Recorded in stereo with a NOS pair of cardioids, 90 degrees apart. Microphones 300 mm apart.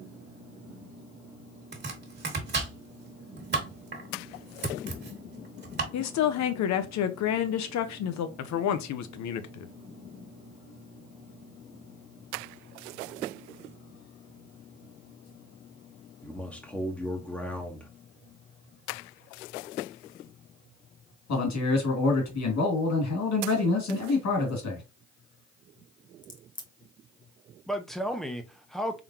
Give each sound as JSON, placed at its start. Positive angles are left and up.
{"t": 1.7, "sound": "chopping", "azimuth_deg": -35, "distance_m": 1.6}
{"t": 5.9, "sound": "a woman speaking", "azimuth_deg": 65, "distance_m": 0.6}
{"t": 8.4, "sound": "a man speaking", "azimuth_deg": 70, "distance_m": 0.7}
{"t": 16.2, "sound": "a man speaking", "azimuth_deg": 5, "distance_m": 0.9}
{"t": 21.3, "sound": "a man speaking", "azimuth_deg": 65, "distance_m": 2.5}
{"t": 26.2, "sound": "a crack", "azimuth_deg": 15, "distance_m": 1.2}
{"t": 27.7, "sound": "a man speaking", "azimuth_deg": 0, "distance_m": 0.7}